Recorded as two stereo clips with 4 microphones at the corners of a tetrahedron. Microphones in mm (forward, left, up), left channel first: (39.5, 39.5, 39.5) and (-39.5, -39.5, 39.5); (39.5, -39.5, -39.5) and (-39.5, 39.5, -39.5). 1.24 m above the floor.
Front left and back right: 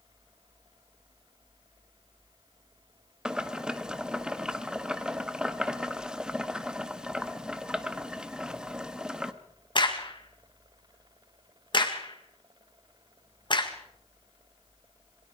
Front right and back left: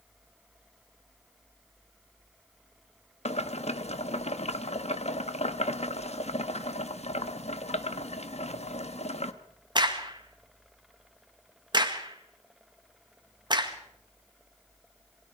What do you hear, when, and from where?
3.2 s boiling: 50° right, 1.1 m
9.8 s a crack: 90° left, 2 m